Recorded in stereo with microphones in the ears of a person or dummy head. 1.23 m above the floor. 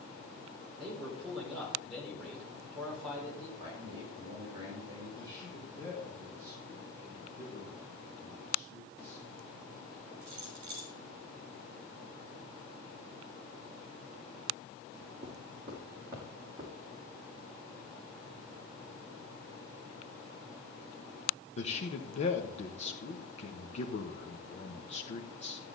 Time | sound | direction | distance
0.8 | a man speaking | centre (ahead or behind) | 4.5 m
3.6 | a man speaking | 25° right (ahead or behind) | 4.5 m
5.2 | a man speaking | 15° left (ahead or behind) | 4.5 m
10.2 | keys jangling | 60° right (ahead or behind) | 2.5 m
15.2 | footsteps | 30° right (ahead or behind) | 2 m
21.6 | a man speaking | 40° left (ahead or behind) | 1.0 m